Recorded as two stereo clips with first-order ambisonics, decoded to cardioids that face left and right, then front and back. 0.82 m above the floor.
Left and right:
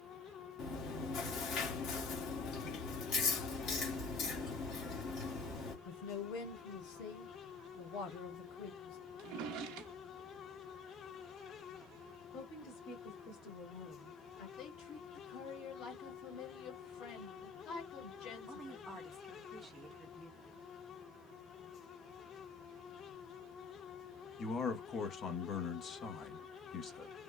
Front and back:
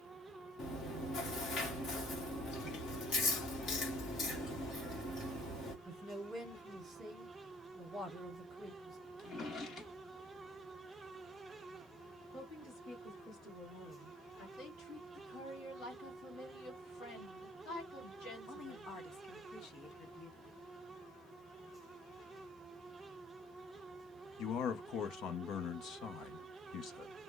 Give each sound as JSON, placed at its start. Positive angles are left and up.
{"t": 0.6, "sound": "chewing", "azimuth_deg": 50, "distance_m": 1.3}
{"t": 5.8, "sound": "a man speaking", "azimuth_deg": 105, "distance_m": 1.6}
{"t": 9.2, "sound": "a drawer", "azimuth_deg": -65, "distance_m": 0.6}
{"t": 12.3, "sound": "a woman speaking", "azimuth_deg": 80, "distance_m": 1.6}
{"t": 14.6, "sound": "a woman speaking", "azimuth_deg": 55, "distance_m": 1.9}
{"t": 18.5, "sound": "a woman speaking", "azimuth_deg": -10, "distance_m": 0.9}
{"t": 24.4, "sound": "a man speaking", "azimuth_deg": 35, "distance_m": 0.6}